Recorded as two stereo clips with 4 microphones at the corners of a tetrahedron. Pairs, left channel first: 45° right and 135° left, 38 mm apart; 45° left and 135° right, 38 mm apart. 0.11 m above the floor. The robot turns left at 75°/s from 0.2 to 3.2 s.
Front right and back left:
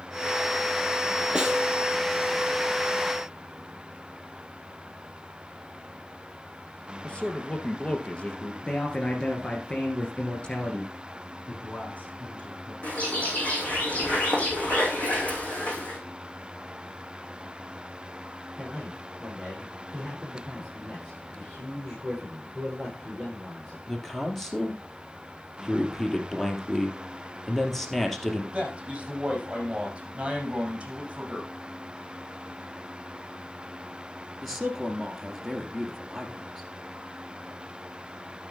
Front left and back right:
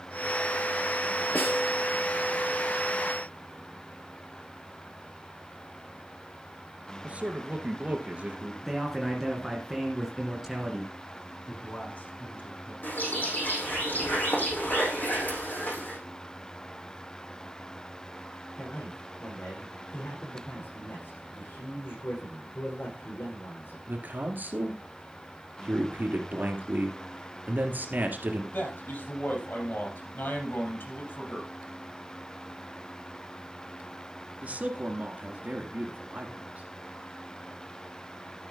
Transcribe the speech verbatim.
What sort of looking bloke is it? They often identified fame with immortality. With glass. One day, he happened to pass the nest of a huge griffin who had left the young ones. The council? He repeated blankly, and then snatched at him. That is the wife I want, and I am going to look for her. The silkworm moth has very beautiful eyebrows.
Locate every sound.
1.4 s a snare drum: 75° left, 2 m; by 1.7 s 50° left, 2 m
7.0 s a man speaking: 100° right, 1.9 m
8.6 s a man speaking: 55° right, 1.8 m
11.5 s a man speaking: 5° left, 5.5 m
12.8 s a bird: 10° left, 5 m
18.6 s a man speaking: 50° left, 8 m
23.9 s a man speaking: 125° right, 2.5 m
28.5 s a man speaking: 70° left, 4 m
34.4 s a man speaking: 135° right, 1.8 m